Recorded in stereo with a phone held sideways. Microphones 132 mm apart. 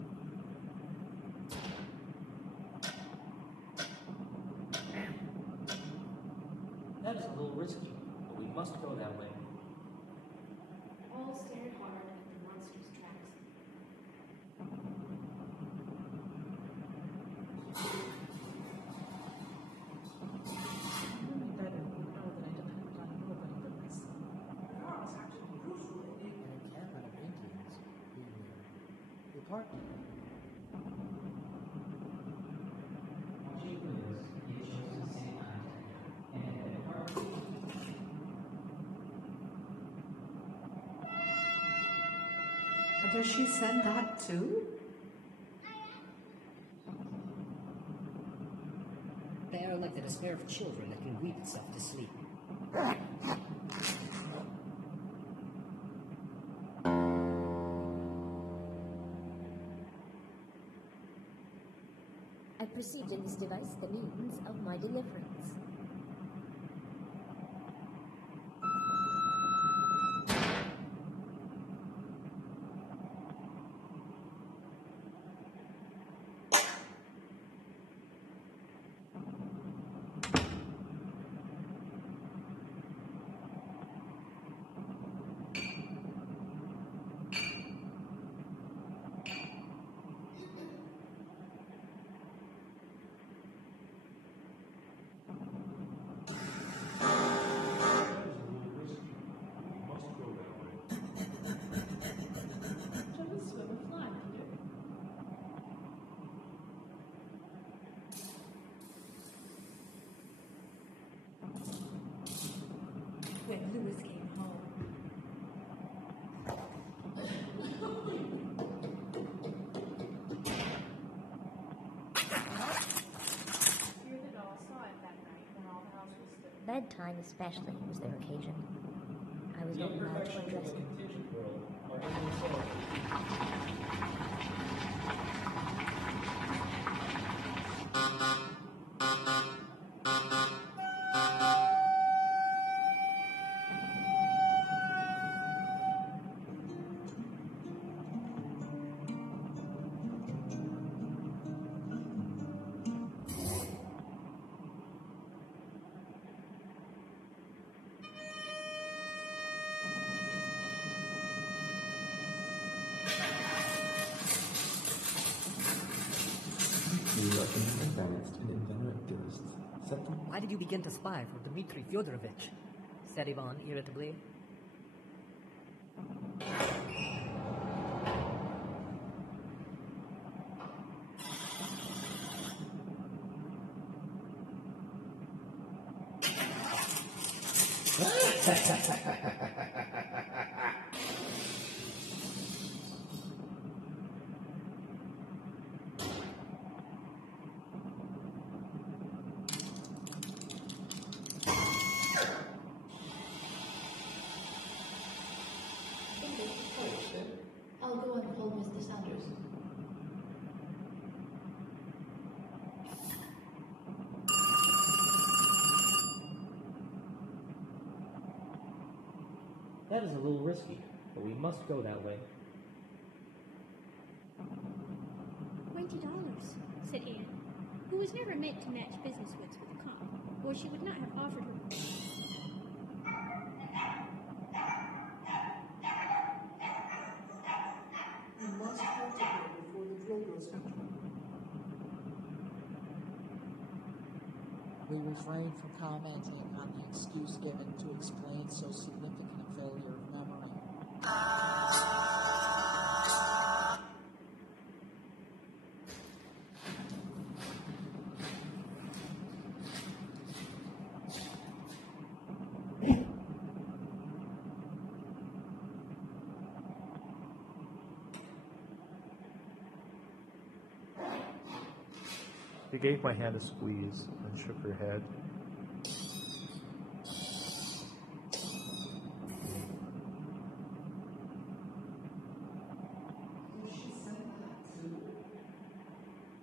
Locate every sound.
1.5 s a gunshot: 45° right (ahead or behind), 1.6 m
2.8 s ticking: 30° right (ahead or behind), 1.8 m
4.9 s whispering: 10° right (ahead or behind), 0.8 m
7.0 s a man speaking: 40° left (ahead or behind), 4 m
11.1 s a woman speaking: 65° right (ahead or behind), 5 m
17.6 s dishes clattering: 30° left (ahead or behind), 9 m
21.1 s a woman speaking: 30° right (ahead or behind), 3 m
24.7 s a woman speaking: 10° left (ahead or behind), 7.5 m
26.4 s a man speaking: 30° left (ahead or behind), 1.4 m
29.7 s an explosion: 40° left (ahead or behind), 2.5 m
33.4 s a man speaking: 35° right (ahead or behind), 8.5 m
37.1 s a splash: 20° left (ahead or behind), 3.5 m
41.0 s a trumpet: 65° left (ahead or behind), 3 m
43.0 s a woman speaking: 15° left (ahead or behind), 2.5 m
45.6 s a child speaking: 65° left (ahead or behind), 1.9 m
49.5 s a man speaking: 75° right (ahead or behind), 1.2 m
52.7 s a zipper: 20° right (ahead or behind), 0.8 m
56.9 s a guitar: 10° left (ahead or behind), 0.9 m
62.6 s a woman speaking: 25° left (ahead or behind), 0.7 m
68.6 s a flute: 10° right (ahead or behind), 2.5 m
70.3 s a gunshot: 10° left (ahead or behind), 1.3 m
76.5 s a clap: 55° right (ahead or behind), 1.3 m
80.2 s a door slam: 5° left (ahead or behind), 1.1 m
85.5 s tapping: 10° right (ahead or behind), 9 m
90.3 s throat clearing: 65° left (ahead or behind), 4.5 m
96.3 s a chime: 50° left (ahead or behind), 4.5 m
98.1 s a man speaking: 45° right (ahead or behind), 2.5 m
100.9 s breathing: 40° left (ahead or behind), 1.4 m
103.1 s a woman speaking: 55° left (ahead or behind), 4 m
108.1 s a hiss: 30° right (ahead or behind), 4.5 m
113.5 s a woman speaking: 85° left, 2.5 m
114.8 s a thud: 15° left (ahead or behind), 3 m
117.2 s a giggle: 35° left (ahead or behind), 9.5 m
118.6 s running footsteps: 55° left (ahead or behind), 3 m; by 120.4 s 40° left (ahead or behind), 3.5 m
120.5 s a gunshot: 60° right (ahead or behind), 1.4 m
122.2 s a zipper: 15° left (ahead or behind), 0.7 m
124.0 s a woman speaking: 20° right (ahead or behind), 3 m
126.6 s a woman speaking: 5° left (ahead or behind), 0.7 m
129.7 s a man speaking: 75° right (ahead or behind), 6 m
132.0 s boiling: 5° right (ahead or behind), 3 m
137.9 s an alarm: 40° left (ahead or behind), 2.5 m
140.8 s a flute: 25° right (ahead or behind), 3 m
146.5 s a guitar: 55° left (ahead or behind), 1.2 m
153.2 s a zipper: 35° left (ahead or behind), 2.5 m
158.0 s a violin: 5° right (ahead or behind), 1.2 m
163.1 s a zipper: 10° right (ahead or behind), 5.5 m
166.8 s a man speaking: 40° left (ahead or behind), 1.9 m
170.3 s a man speaking: 15° left (ahead or behind), 0.6 m
176.4 s a sliding door: 10° left (ahead or behind), 7.5 m
181.2 s a buzzer: 10° left (ahead or behind), 3 m
186.2 s a zipper: 65° left (ahead or behind), 2.0 m
188.0 s laughter: 35° right (ahead or behind), 1.1 m
190.9 s breaking glass: 15° right (ahead or behind), 9.5 m
196.0 s a gunshot: 45° right (ahead or behind), 1.8 m
199.5 s crushing: 45° left (ahead or behind), 1.3 m
201.5 s a drill: 70° right (ahead or behind), 9 m
202.9 s sawing: 75° right (ahead or behind), 5.5 m
206.1 s a woman speaking: 80° right, 6 m
212.9 s a whoosh: 50° right (ahead or behind), 4.5 m
214.3 s a phone ringing: 20° right (ahead or behind), 1.0 m
219.9 s a man speaking: 65° right (ahead or behind), 0.9 m
225.7 s a woman speaking: 85° right, 0.6 m
231.7 s a squeak: 15° left (ahead or behind), 8 m
233.0 s a dog barking: 75° left (ahead or behind), 6 m
238.4 s a woman speaking: 20° left (ahead or behind), 4.5 m
244.9 s a woman speaking: 35° right (ahead or behind), 0.8 m
251.0 s singing: 30° right (ahead or behind), 0.9 m
255.9 s footsteps: 15° left (ahead or behind), 5 m; by 261.9 s 60° right (ahead or behind), 5 m
262.8 s a whoosh: 70° left (ahead or behind), 0.5 m
268.1 s chopping: 65° left (ahead or behind), 5.5 m
270.9 s a zipper: 30° right (ahead or behind), 8.5 m
272.7 s a man speaking: 25° right (ahead or behind), 0.6 m
275.8 s a squeak: 30° right (ahead or behind), 2 m
279.2 s a zipper: 15° left (ahead or behind), 4 m
283.4 s a woman speaking: 20° left (ahead or behind), 9 m